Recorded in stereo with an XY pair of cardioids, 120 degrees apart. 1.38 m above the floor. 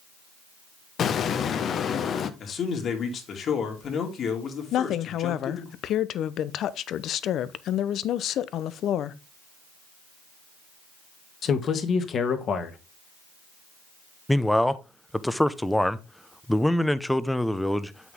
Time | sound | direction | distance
1.0 | an explosion | 50° left | 1.1 m
2.4 | a man speaking | 50° left | 2.5 m
4.7 | a woman speaking | 60° left | 0.7 m
11.4 | a man speaking | 45° left | 1.7 m
14.3 | a man speaking | 5° left | 0.7 m